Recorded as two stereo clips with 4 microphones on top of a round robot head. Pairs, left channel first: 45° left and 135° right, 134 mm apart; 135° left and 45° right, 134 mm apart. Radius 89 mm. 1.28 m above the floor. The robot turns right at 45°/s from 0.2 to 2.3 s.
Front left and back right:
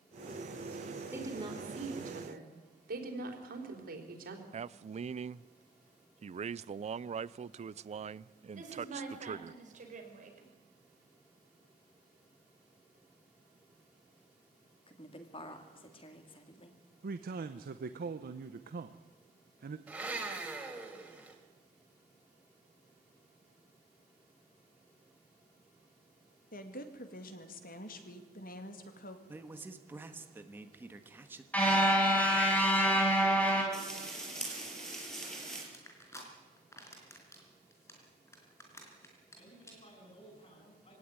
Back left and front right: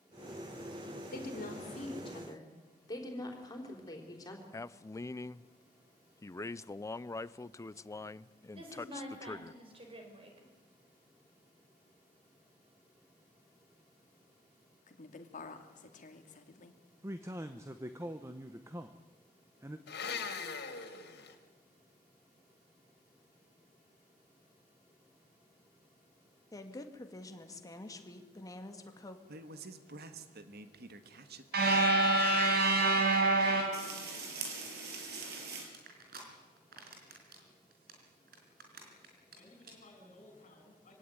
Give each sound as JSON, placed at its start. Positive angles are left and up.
{"t": 1.1, "sound": "a woman speaking", "azimuth_deg": 150, "distance_m": 4.5}
{"t": 4.5, "sound": "a man speaking", "azimuth_deg": -160, "distance_m": 0.6}
{"t": 8.5, "sound": "a woman speaking", "azimuth_deg": -100, "distance_m": 5.0}
{"t": 14.9, "sound": "a woman speaking", "azimuth_deg": 100, "distance_m": 2.5}
{"t": 17.0, "sound": "a man speaking", "azimuth_deg": -115, "distance_m": 0.9}
{"t": 19.9, "sound": "a blender", "azimuth_deg": 145, "distance_m": 2.5}
{"t": 26.5, "sound": "a woman speaking", "azimuth_deg": 70, "distance_m": 2.5}
{"t": 29.3, "sound": "a man speaking", "azimuth_deg": -60, "distance_m": 1.5}
{"t": 31.5, "sound": "a car horn", "azimuth_deg": -35, "distance_m": 5.0}
{"t": 33.7, "sound": "frying", "azimuth_deg": -40, "distance_m": 5.0}
{"t": 35.7, "sound": "crushing", "azimuth_deg": -25, "distance_m": 4.0}
{"t": 39.4, "sound": "a man speaking", "azimuth_deg": 95, "distance_m": 6.0}